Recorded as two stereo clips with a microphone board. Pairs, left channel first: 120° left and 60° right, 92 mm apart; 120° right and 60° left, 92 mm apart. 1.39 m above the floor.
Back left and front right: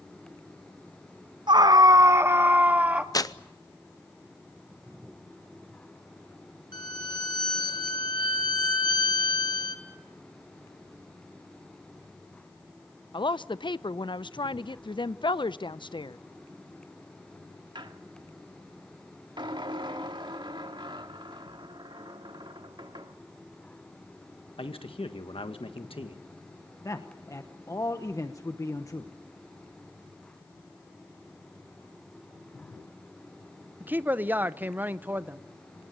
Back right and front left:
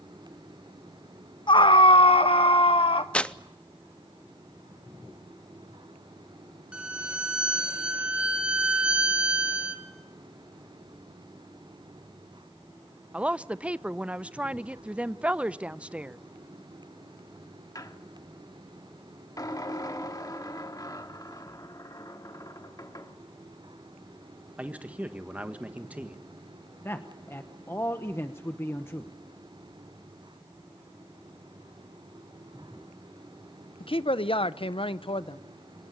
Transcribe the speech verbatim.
I lost the paper when I was trying to get through them fellers downstairs. I used to hear you when I was making tea. That, at all events, would be untrue. The keeper of the yard came running toward them.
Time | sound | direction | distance
1.5 | a scream | 95° right | 0.7 m
3.1 | tearing paper | 165° left | 0.6 m
6.7 | a violin | 135° left | 1.9 m
13.1 | a woman speaking | 135° left | 0.5 m
17.8 | a squeak | 80° right | 1.4 m
24.6 | a man speaking | 135° left | 1.5 m
26.9 | a man speaking | 175° left | 1.0 m
33.8 | a man speaking | 130° right | 0.7 m